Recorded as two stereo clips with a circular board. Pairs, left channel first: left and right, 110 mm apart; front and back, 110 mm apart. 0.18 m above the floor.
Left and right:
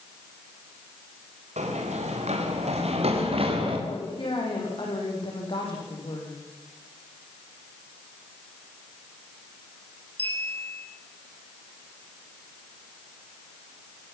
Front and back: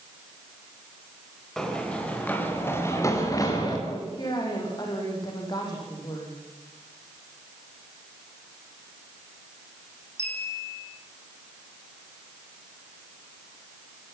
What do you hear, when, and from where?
1.6 s running footsteps: 85° right, 5.5 m; by 3.8 s 50° right, 6 m
3.9 s a woman speaking: 50° left, 8 m
10.2 s a clink: 115° right, 5.5 m